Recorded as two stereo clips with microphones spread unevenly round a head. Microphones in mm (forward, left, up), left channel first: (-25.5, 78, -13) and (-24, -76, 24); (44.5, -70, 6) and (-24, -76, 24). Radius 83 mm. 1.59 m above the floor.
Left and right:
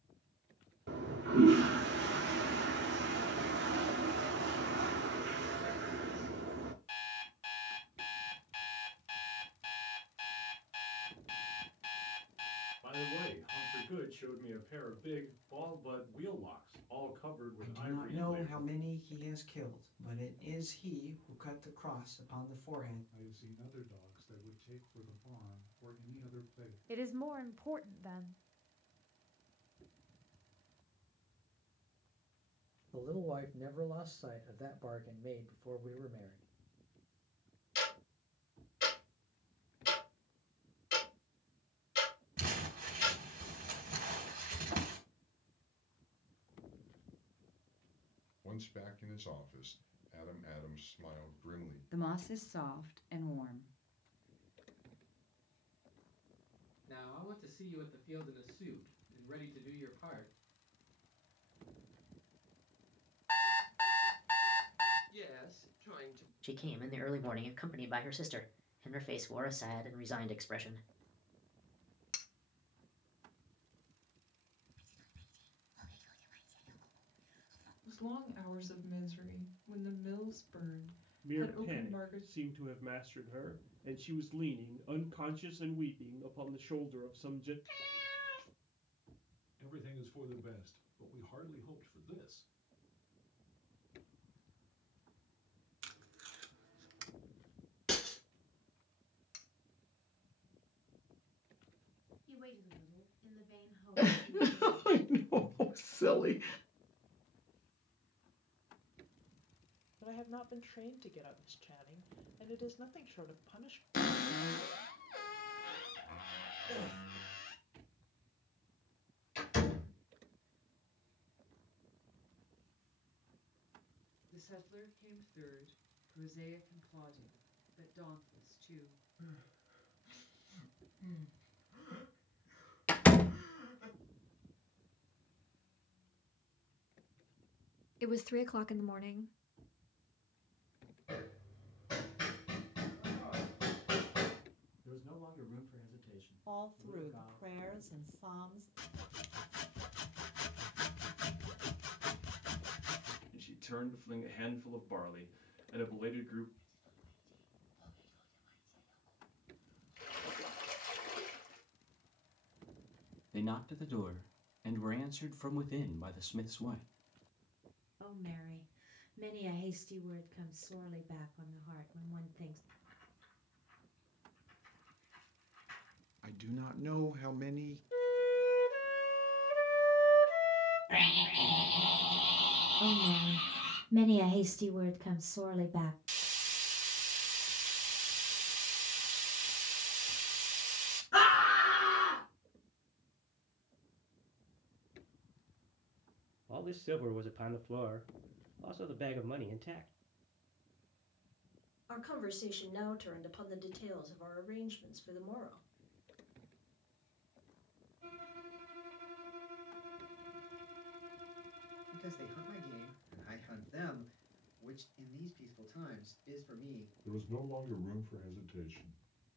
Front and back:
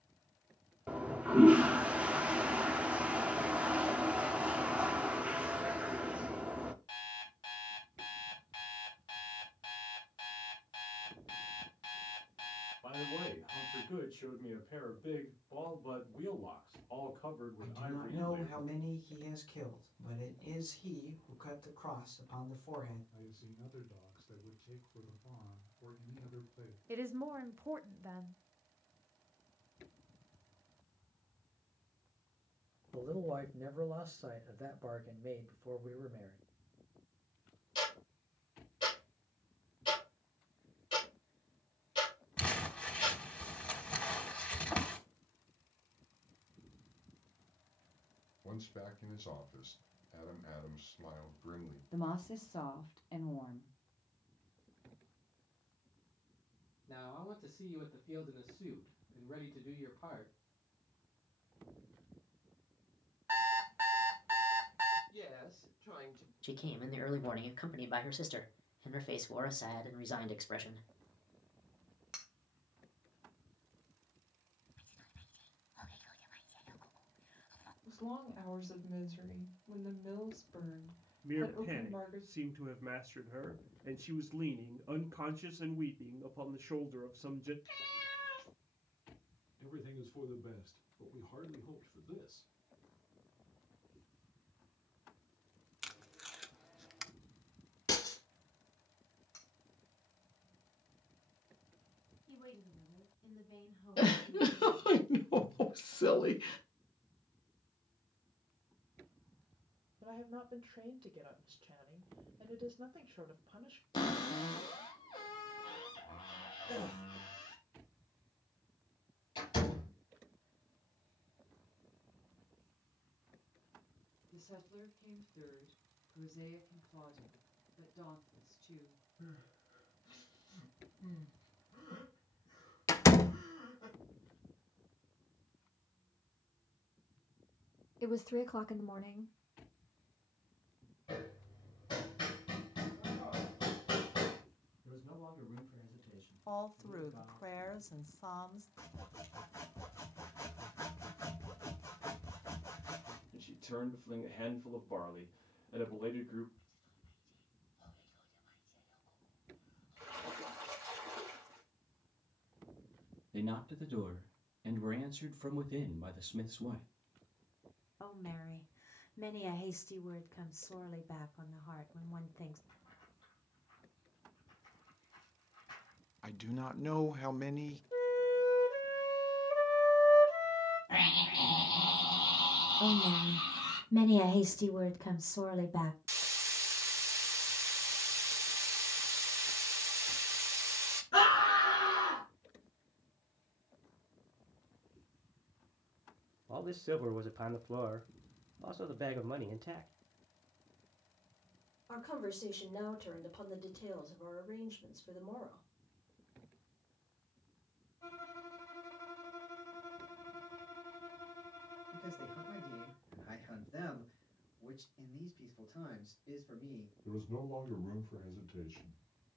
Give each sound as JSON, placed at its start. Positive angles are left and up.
{"t": 0.9, "sound": "a toilet flushing", "azimuth_deg": -100, "distance_m": 1.0}
{"t": 6.9, "sound": "an alarm clock", "azimuth_deg": 30, "distance_m": 1.7}
{"t": 12.8, "sound": "a man speaking", "azimuth_deg": 25, "distance_m": 5.0}
{"t": 17.6, "sound": "a man speaking", "azimuth_deg": 30, "distance_m": 4.5}
{"t": 23.1, "sound": "a man speaking", "azimuth_deg": 30, "distance_m": 5.0}
{"t": 26.9, "sound": "a woman speaking", "azimuth_deg": -150, "distance_m": 0.7}
{"t": 32.9, "sound": "a man speaking", "azimuth_deg": -145, "distance_m": 0.9}
{"t": 37.8, "sound": "ticking", "azimuth_deg": 50, "distance_m": 3.5}
{"t": 42.4, "sound": "crumpling", "azimuth_deg": -75, "distance_m": 2.5}
{"t": 48.4, "sound": "a man speaking", "azimuth_deg": 40, "distance_m": 1.7}
{"t": 51.9, "sound": "a woman speaking", "azimuth_deg": 55, "distance_m": 1.0}
{"t": 56.9, "sound": "a man speaking", "azimuth_deg": 60, "distance_m": 2.5}
{"t": 63.3, "sound": "an alarm clock", "azimuth_deg": 180, "distance_m": 0.9}
{"t": 65.1, "sound": "a woman speaking", "azimuth_deg": 60, "distance_m": 2.0}
{"t": 66.4, "sound": "a man speaking", "azimuth_deg": 0, "distance_m": 1.4}
{"t": 72.1, "sound": "cutlery clinking", "azimuth_deg": 120, "distance_m": 0.8}
{"t": 74.8, "sound": "whispering", "azimuth_deg": -70, "distance_m": 0.8}
{"t": 77.8, "sound": "a woman speaking", "azimuth_deg": 75, "distance_m": 3.0}
{"t": 81.2, "sound": "a man speaking", "azimuth_deg": -140, "distance_m": 1.0}
{"t": 87.7, "sound": "a cat meowing", "azimuth_deg": 15, "distance_m": 1.4}
{"t": 89.6, "sound": "a man speaking", "azimuth_deg": 40, "distance_m": 5.0}
{"t": 95.8, "sound": "tape being pulled", "azimuth_deg": -85, "distance_m": 0.9}
{"t": 97.9, "sound": "breaking glass", "azimuth_deg": -10, "distance_m": 2.0}
{"t": 99.3, "sound": "cutlery clinking", "azimuth_deg": 65, "distance_m": 1.0}
{"t": 102.3, "sound": "a woman speaking", "azimuth_deg": 60, "distance_m": 5.0}
{"t": 104.0, "sound": "a giggle", "azimuth_deg": 10, "distance_m": 1.1}
{"t": 110.0, "sound": "a woman speaking", "azimuth_deg": 145, "distance_m": 1.4}
{"t": 113.9, "sound": "a cupboard door", "azimuth_deg": 50, "distance_m": 0.8}
{"t": 116.7, "sound": "a gasp", "azimuth_deg": 20, "distance_m": 4.5}
{"t": 119.3, "sound": "a door slam", "azimuth_deg": 40, "distance_m": 6.0}
{"t": 124.3, "sound": "a woman speaking", "azimuth_deg": 65, "distance_m": 4.5}
{"t": 129.2, "sound": "crying", "azimuth_deg": 55, "distance_m": 5.0}
{"t": 132.9, "sound": "a door slam", "azimuth_deg": -5, "distance_m": 0.5}
{"t": 138.0, "sound": "a woman speaking", "azimuth_deg": 65, "distance_m": 0.6}
{"t": 141.1, "sound": "hammering", "azimuth_deg": 20, "distance_m": 5.5}
{"t": 144.8, "sound": "a man speaking", "azimuth_deg": 25, "distance_m": 7.0}
{"t": 146.5, "sound": "a woman speaking", "azimuth_deg": -35, "distance_m": 1.0}
{"t": 148.8, "sound": "sawing", "azimuth_deg": 80, "distance_m": 0.5}
{"t": 153.3, "sound": "a man speaking", "azimuth_deg": 50, "distance_m": 3.0}
{"t": 156.6, "sound": "whispering", "azimuth_deg": 25, "distance_m": 0.6}
{"t": 160.0, "sound": "a splash", "azimuth_deg": 125, "distance_m": 1.5}
{"t": 163.3, "sound": "a man speaking", "azimuth_deg": 155, "distance_m": 2.0}
{"t": 168.0, "sound": "a woman speaking", "azimuth_deg": -40, "distance_m": 1.0}
{"t": 172.7, "sound": "keys jangling", "azimuth_deg": 40, "distance_m": 6.5}
{"t": 176.2, "sound": "a man speaking", "azimuth_deg": -90, "distance_m": 0.7}
{"t": 177.9, "sound": "a flute", "azimuth_deg": 50, "distance_m": 2.5}
{"t": 180.9, "sound": "a scream", "azimuth_deg": 35, "distance_m": 3.5}
{"t": 182.8, "sound": "a woman speaking", "azimuth_deg": -25, "distance_m": 1.4}
{"t": 186.1, "sound": "frying", "azimuth_deg": -125, "distance_m": 1.5}
{"t": 191.1, "sound": "a scream", "azimuth_deg": 20, "distance_m": 6.5}
{"t": 196.5, "sound": "a man speaking", "azimuth_deg": -140, "distance_m": 0.7}
{"t": 201.9, "sound": "a woman speaking", "azimuth_deg": 75, "distance_m": 2.5}
{"t": 208.0, "sound": "a violin", "azimuth_deg": -40, "distance_m": 1.7}
{"t": 211.9, "sound": "a man speaking", "azimuth_deg": 60, "distance_m": 3.5}
{"t": 217.0, "sound": "a man speaking", "azimuth_deg": 40, "distance_m": 4.0}